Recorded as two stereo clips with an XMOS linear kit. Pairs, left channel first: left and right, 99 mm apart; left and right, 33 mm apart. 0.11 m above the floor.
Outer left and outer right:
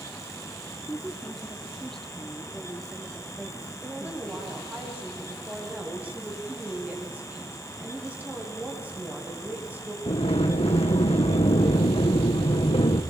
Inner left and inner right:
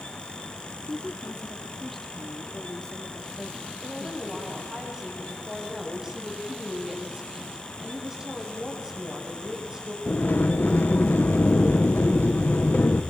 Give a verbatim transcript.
People think that the first time only some of the flavor. In a little while, Hyacinth was far down, sitting eagerly at his feet, and he was telling once more the great story.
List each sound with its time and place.
0.9 s a woman speaking: 5° left (ahead or behind), 1.8 m
3.8 s a woman speaking: 15° right (ahead or behind), 5.5 m
10.1 s a sliding door: 75° left (ahead or behind), 1.9 m